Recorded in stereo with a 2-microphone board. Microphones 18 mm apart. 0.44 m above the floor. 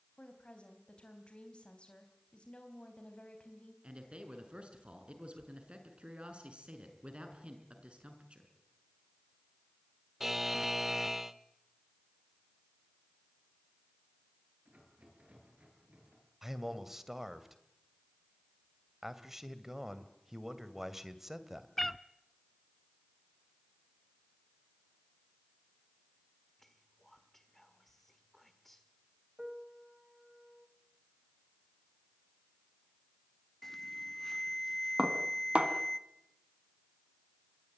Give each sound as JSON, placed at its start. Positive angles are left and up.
{"t": 0.2, "sound": "a woman speaking", "side_deg": 70, "distance_m": 3.5}
{"t": 3.8, "sound": "a man speaking", "side_deg": -75, "distance_m": 6.0}
{"t": 10.2, "sound": "a buzzer", "side_deg": -15, "distance_m": 0.8}
{"t": 14.7, "sound": "a rattle", "side_deg": -80, "distance_m": 9.5}
{"t": 16.4, "sound": "a man speaking", "side_deg": -20, "distance_m": 2.5}
{"t": 21.8, "sound": "a cat meowing", "side_deg": 15, "distance_m": 0.7}
{"t": 26.6, "sound": "whispering", "side_deg": 10, "distance_m": 1.7}
{"t": 29.4, "sound": "a piano", "side_deg": -25, "distance_m": 3.0}
{"t": 33.6, "sound": "an alarm", "side_deg": 20, "distance_m": 1.4}
{"t": 35.0, "sound": "dishes clattering", "side_deg": -65, "distance_m": 2.5}